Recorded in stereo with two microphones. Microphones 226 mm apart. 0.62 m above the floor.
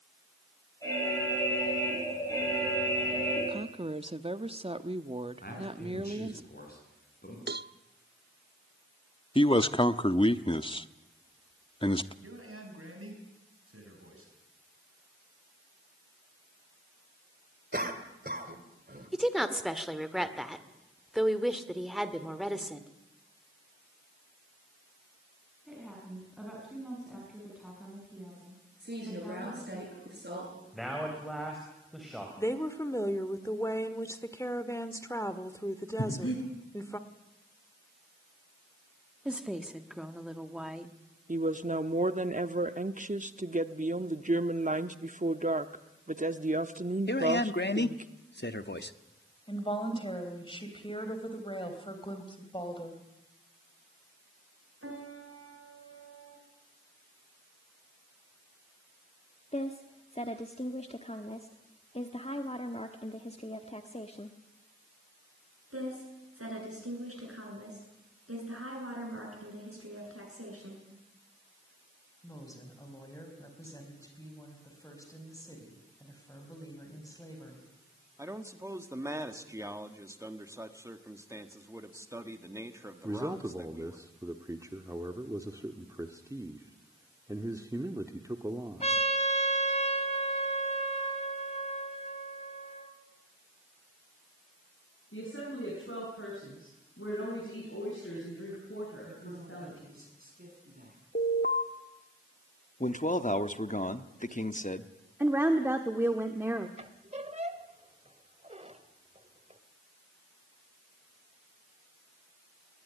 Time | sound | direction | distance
0.8 | an alarm | 15° left (ahead or behind) | 6.5 m
3.5 | a woman speaking | 25° right (ahead or behind) | 0.9 m
5.4 | a man speaking | 45° left (ahead or behind) | 7 m
7.5 | a cowbell | 50° right (ahead or behind) | 0.6 m
9.3 | a man speaking | 25° left (ahead or behind) | 0.8 m
12.2 | a man speaking | 75° right (ahead or behind) | 5 m
17.7 | a cough | 40° right (ahead or behind) | 2.5 m
19.1 | a woman speaking | centre (ahead or behind) | 1.6 m
25.7 | a woman speaking | 5° right (ahead or behind) | 5.5 m
28.8 | a woman speaking | 50° right (ahead or behind) | 9 m
30.7 | a man speaking | centre (ahead or behind) | 3.5 m
32.4 | a woman speaking | 15° left (ahead or behind) | 1.4 m
36.0 | breathing | 65° left (ahead or behind) | 3.5 m
39.2 | a woman speaking | 5° right (ahead or behind) | 1.4 m
41.3 | a woman speaking | 35° right (ahead or behind) | 1.0 m
47.1 | a man speaking | 50° left (ahead or behind) | 1.0 m
49.5 | a woman speaking | 25° left (ahead or behind) | 3.5 m
54.8 | a piano | 75° right (ahead or behind) | 4 m
59.5 | a woman speaking | 30° left (ahead or behind) | 1.1 m
65.7 | a woman speaking | 85° right | 8 m
72.2 | a woman speaking | 15° left (ahead or behind) | 5 m
78.2 | a man speaking | 10° right (ahead or behind) | 1.4 m
83.0 | a man speaking | 15° right (ahead or behind) | 1.2 m
88.8 | a trumpet | 30° left (ahead or behind) | 2.5 m
95.1 | a woman speaking | 60° left (ahead or behind) | 6 m
99.1 | a man speaking | 40° right (ahead or behind) | 7 m
101.2 | an alarm | 45° left (ahead or behind) | 1.3 m
102.8 | a man speaking | 35° left (ahead or behind) | 1.0 m
105.2 | a woman speaking | 10° right (ahead or behind) | 1.1 m
106.8 | a squeak | 30° right (ahead or behind) | 1.1 m